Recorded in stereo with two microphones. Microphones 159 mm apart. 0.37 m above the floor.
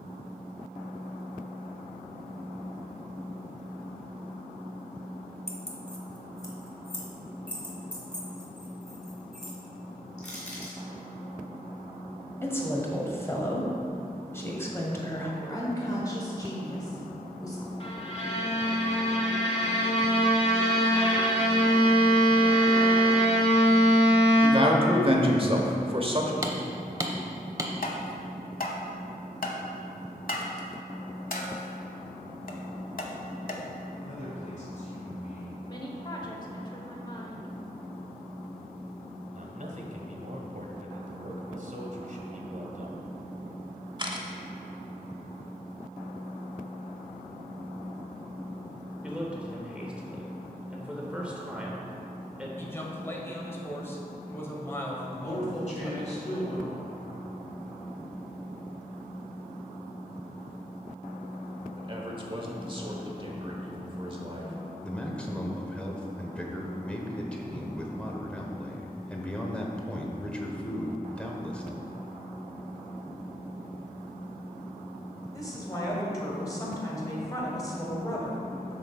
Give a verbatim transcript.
"Insolent old fellow," she exclaimed to her unconscious genius, whose he vowed to revenge himself for such a looked at him hastily, and for the first time, and he jumped lightly on his horse and was a mile from the wonderful chant is still going. Everett's wasn't the sort that dared even for his life. The maximum of health and vigor may be attained with moderate outlay, and beyond that point, richer food, doubtless. This is why other turtles sometimes make fun of a slow brother.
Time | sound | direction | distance
5.5 | keys jangling | 40° left (ahead or behind) | 1.0 m
10.2 | crushing | 50° left (ahead or behind) | 2.5 m
12.4 | a woman speaking | 15° left (ahead or behind) | 1.5 m
15.4 | a woman speaking | 25° left (ahead or behind) | 1.3 m
17.8 | a violin | 40° left (ahead or behind) | 1.2 m
24.4 | a man speaking | 35° right (ahead or behind) | 1.0 m
26.4 | hammering | 20° right (ahead or behind) | 0.7 m
27.8 | tapping | 65° left (ahead or behind) | 0.9 m
34.0 | a man speaking | 50° left (ahead or behind) | 2.5 m
35.7 | a woman speaking | 30° left (ahead or behind) | 1.1 m
39.4 | a man speaking | 55° right (ahead or behind) | 1.5 m
44.0 | a camera shutter | 30° right (ahead or behind) | 0.9 m
49.0 | a man speaking | 5° right (ahead or behind) | 1.1 m
52.6 | a man speaking | 15° left (ahead or behind) | 1.3 m
55.1 | a man speaking | 45° left (ahead or behind) | 2.5 m
61.8 | a man speaking | 30° right (ahead or behind) | 1.2 m
64.8 | a man speaking | 5° left (ahead or behind) | 1.0 m
75.3 | a woman speaking | 20° left (ahead or behind) | 1.8 m